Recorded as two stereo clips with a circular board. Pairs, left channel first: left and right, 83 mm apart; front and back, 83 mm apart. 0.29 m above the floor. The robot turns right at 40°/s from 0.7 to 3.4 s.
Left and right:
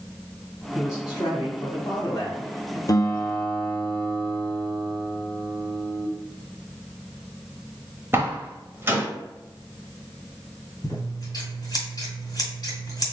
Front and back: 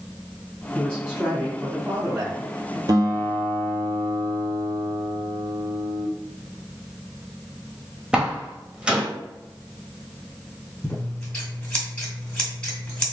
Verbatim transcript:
It's striving for the fatherland.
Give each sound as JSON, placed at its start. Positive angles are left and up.
{"t": 0.8, "sound": "a man speaking", "azimuth_deg": 55, "distance_m": 1.9}
{"t": 2.9, "sound": "a guitar", "azimuth_deg": 140, "distance_m": 1.0}
{"t": 8.1, "sound": "a door slam", "azimuth_deg": -115, "distance_m": 1.0}
{"t": 10.8, "sound": "scissors", "azimuth_deg": 70, "distance_m": 2.5}